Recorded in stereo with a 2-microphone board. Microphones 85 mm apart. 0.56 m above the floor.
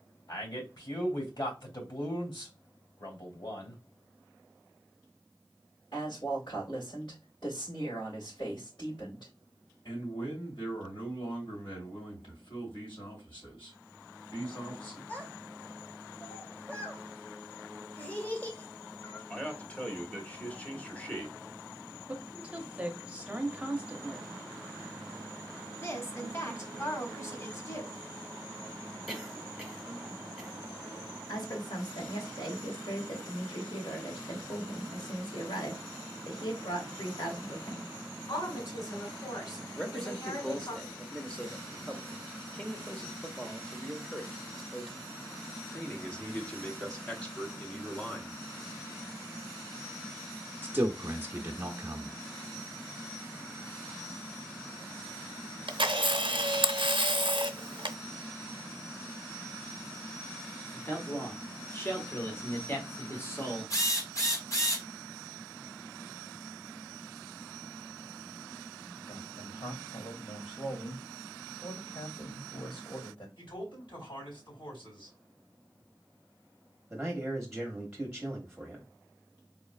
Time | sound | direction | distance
0.3 | a man speaking | 65° left (ahead or behind) | 3 m
5.9 | a woman speaking | 65° left (ahead or behind) | 3 m
9.8 | a man speaking | 70° left (ahead or behind) | 3 m
15.1 | a child speaking | 15° left (ahead or behind) | 1.5 m
19.3 | a man speaking | 15° left (ahead or behind) | 1.2 m
22.1 | a woman speaking | 15° right (ahead or behind) | 0.9 m
25.8 | a woman speaking | 35° left (ahead or behind) | 1.2 m
29.1 | a cough | 5° left (ahead or behind) | 1.5 m
31.3 | a woman speaking | 65° left (ahead or behind) | 1.6 m
38.3 | a woman speaking | 55° left (ahead or behind) | 3 m
39.7 | a man speaking | 10° left (ahead or behind) | 0.8 m
45.7 | a man speaking | 10° left (ahead or behind) | 0.9 m
50.6 | a man speaking | 20° right (ahead or behind) | 0.7 m
55.7 | a camera shutter | 90° right | 0.6 m
60.7 | a man speaking | 30° left (ahead or behind) | 1.1 m
63.7 | a drill | 40° left (ahead or behind) | 1.0 m
69.1 | a man speaking | 70° left (ahead or behind) | 3 m
73.4 | a man speaking | 75° left (ahead or behind) | 3 m
76.9 | a man speaking | 10° right (ahead or behind) | 1.0 m